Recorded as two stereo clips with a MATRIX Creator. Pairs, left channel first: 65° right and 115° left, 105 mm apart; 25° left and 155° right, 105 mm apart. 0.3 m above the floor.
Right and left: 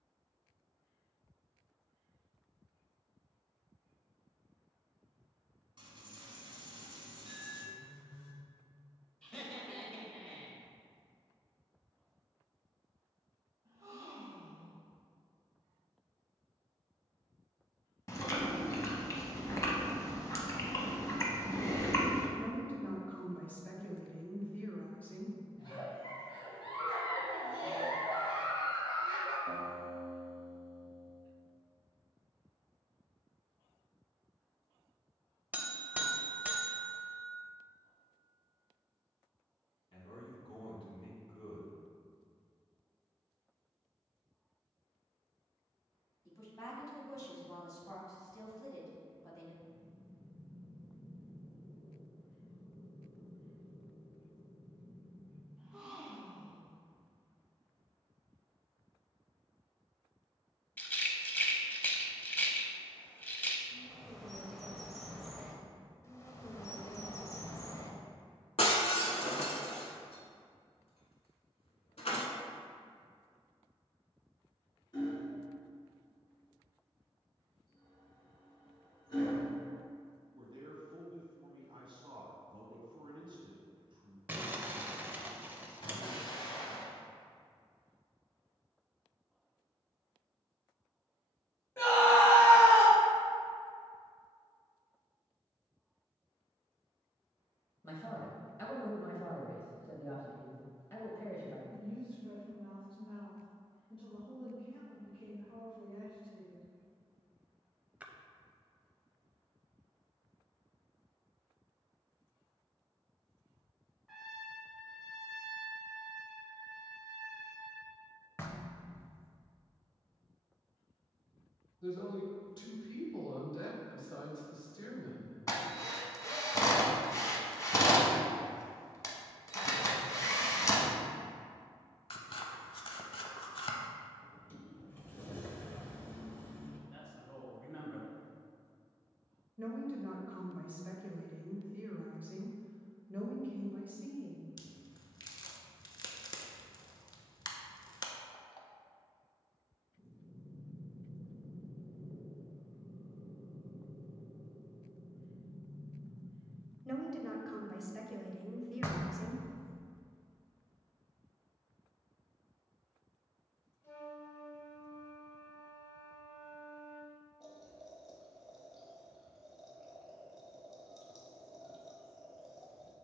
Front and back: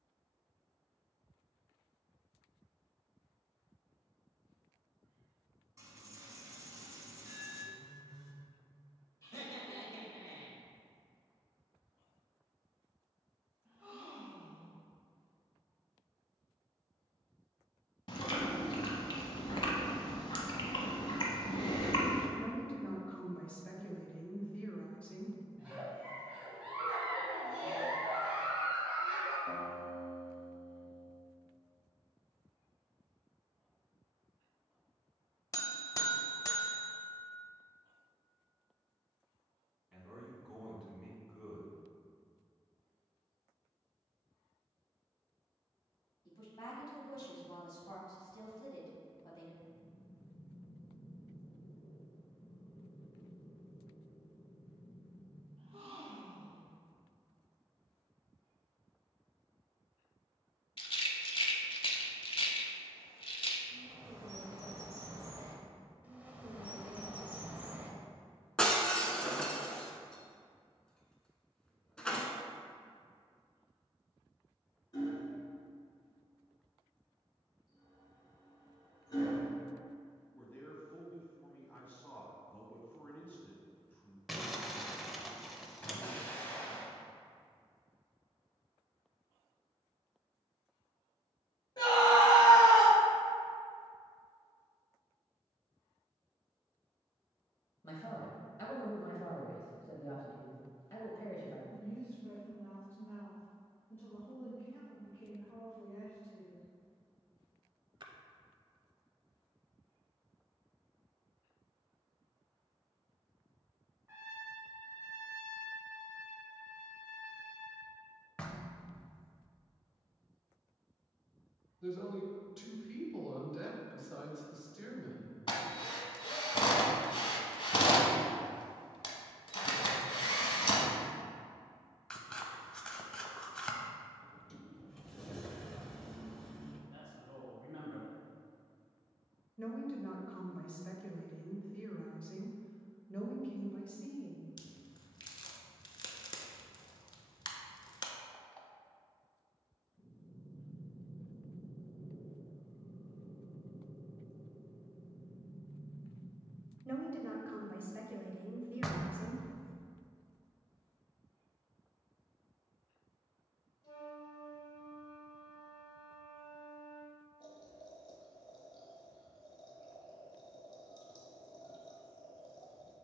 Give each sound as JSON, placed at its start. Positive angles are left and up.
{"t": 5.8, "sound": "a dropped coin", "azimuth_deg": 145, "distance_m": 1.0}
{"t": 7.7, "sound": "a phone buzzing", "azimuth_deg": -65, "distance_m": 1.5}
{"t": 9.2, "sound": "laughter", "azimuth_deg": 5, "distance_m": 1.4}
{"t": 13.7, "sound": "a gasp", "azimuth_deg": 135, "distance_m": 1.1}
{"t": 18.1, "sound": "chewing", "azimuth_deg": -10, "distance_m": 0.9}
{"t": 22.4, "sound": "a woman speaking", "azimuth_deg": -30, "distance_m": 1.1}
{"t": 25.6, "sound": "a giggle", "azimuth_deg": -80, "distance_m": 1.7}
{"t": 29.5, "sound": "a guitar", "azimuth_deg": 95, "distance_m": 1.4}
{"t": 35.5, "sound": "a buzzer", "azimuth_deg": 50, "distance_m": 0.6}
{"t": 39.9, "sound": "a man speaking", "azimuth_deg": -75, "distance_m": 2.0}
{"t": 46.2, "sound": "a woman speaking", "azimuth_deg": -15, "distance_m": 1.7}
{"t": 49.6, "sound": "breathing", "azimuth_deg": -20, "distance_m": 0.7}
{"t": 55.6, "sound": "a gasp", "azimuth_deg": -165, "distance_m": 0.9}
{"t": 60.8, "sound": "a rattle", "azimuth_deg": 5, "distance_m": 0.6}
{"t": 63.7, "sound": "a bird", "azimuth_deg": -155, "distance_m": 0.9}
{"t": 66.0, "sound": "a bird", "azimuth_deg": -95, "distance_m": 0.7}
{"t": 68.6, "sound": "breaking glass", "azimuth_deg": -60, "distance_m": 0.9}
{"t": 74.9, "sound": "hammering", "azimuth_deg": -25, "distance_m": 2.0}
{"t": 80.3, "sound": "a man speaking", "azimuth_deg": 90, "distance_m": 1.6}
{"t": 84.3, "sound": "crumpling", "azimuth_deg": 115, "distance_m": 0.6}
{"t": 85.8, "sound": "an explosion", "azimuth_deg": -45, "distance_m": 1.2}
{"t": 91.8, "sound": "a scream", "azimuth_deg": -10, "distance_m": 2.0}
{"t": 97.8, "sound": "a man speaking", "azimuth_deg": -20, "distance_m": 1.1}
{"t": 101.7, "sound": "a woman speaking", "azimuth_deg": -45, "distance_m": 2.0}
{"t": 108.0, "sound": "a splash", "azimuth_deg": -175, "distance_m": 0.6}
{"t": 114.1, "sound": "a trumpet", "azimuth_deg": -165, "distance_m": 1.0}
{"t": 118.4, "sound": "knocking", "azimuth_deg": -45, "distance_m": 0.7}
{"t": 121.8, "sound": "a woman speaking", "azimuth_deg": -75, "distance_m": 1.6}
{"t": 125.5, "sound": "a drill", "azimuth_deg": -10, "distance_m": 0.9}
{"t": 132.1, "sound": "scissors", "azimuth_deg": -60, "distance_m": 0.6}
{"t": 134.2, "sound": "a sliding door", "azimuth_deg": -50, "distance_m": 0.7}
{"t": 136.9, "sound": "a man speaking", "azimuth_deg": -140, "distance_m": 1.4}
{"t": 139.6, "sound": "a woman speaking", "azimuth_deg": 80, "distance_m": 1.1}
{"t": 144.6, "sound": "a crack", "azimuth_deg": -20, "distance_m": 0.6}
{"t": 148.3, "sound": "an alarm clock", "azimuth_deg": -55, "distance_m": 0.9}
{"t": 150.0, "sound": "breathing", "azimuth_deg": -45, "distance_m": 1.2}
{"t": 156.8, "sound": "a woman speaking", "azimuth_deg": -160, "distance_m": 0.9}
{"t": 158.8, "sound": "knocking", "azimuth_deg": -65, "distance_m": 0.7}
{"t": 163.8, "sound": "a flute", "azimuth_deg": -10, "distance_m": 0.9}
{"t": 167.4, "sound": "boiling", "azimuth_deg": 30, "distance_m": 1.0}